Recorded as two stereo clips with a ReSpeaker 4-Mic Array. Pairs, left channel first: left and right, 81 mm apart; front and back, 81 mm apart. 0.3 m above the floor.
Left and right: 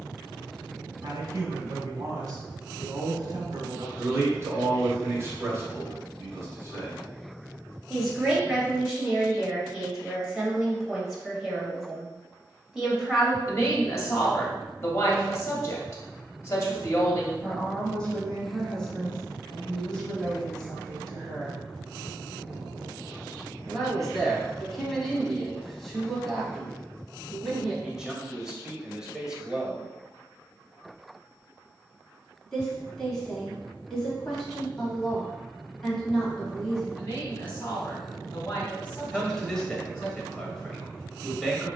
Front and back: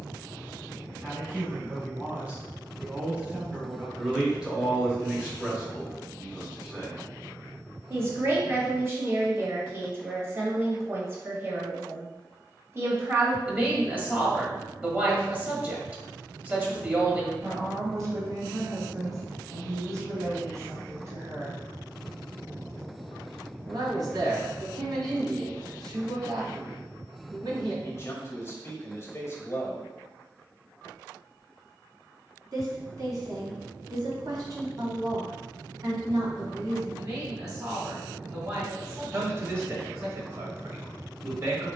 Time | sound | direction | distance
1.0 | a man speaking | 110° right | 1.4 m
4.0 | a man speaking | 110° right | 1.5 m
7.9 | a woman speaking | 170° right | 1.2 m
13.5 | a woman speaking | 120° left | 1.2 m
17.4 | a woman speaking | 165° left | 1.7 m
23.7 | a man speaking | 175° left | 1.8 m
27.8 | a man speaking | 20° right | 1.0 m
32.5 | a woman speaking | 175° left | 1.9 m
37.0 | a woman speaking | 150° left | 1.7 m
39.1 | a man speaking | 170° left | 1.1 m